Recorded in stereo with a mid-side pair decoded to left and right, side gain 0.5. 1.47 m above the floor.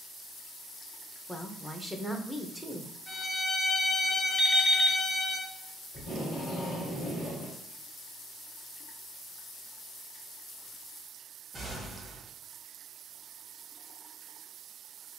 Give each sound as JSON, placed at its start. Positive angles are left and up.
{"t": 1.3, "sound": "a woman speaking", "azimuth_deg": 5, "distance_m": 0.7}
{"t": 3.1, "sound": "a violin", "azimuth_deg": 20, "distance_m": 1.7}
{"t": 4.4, "sound": "an alarm clock", "azimuth_deg": 10, "distance_m": 1.8}
{"t": 5.9, "sound": "tape being pulled", "azimuth_deg": 55, "distance_m": 2.0}
{"t": 11.5, "sound": "an explosion", "azimuth_deg": 5, "distance_m": 1.2}